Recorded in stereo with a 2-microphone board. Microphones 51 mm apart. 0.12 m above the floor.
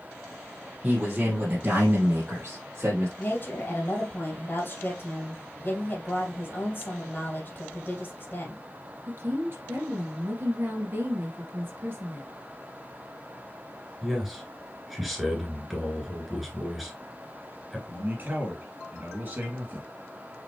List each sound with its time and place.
0.8 s a man speaking: 20° right (ahead or behind), 2 m; by 3.1 s 55° right (ahead or behind), 2 m
3.2 s a woman speaking: 45° left (ahead or behind), 3 m
9.1 s a woman speaking: 50° right (ahead or behind), 1.8 m
14.0 s a man speaking: centre (ahead or behind), 1.9 m
17.9 s a man speaking: 40° right (ahead or behind), 2.5 m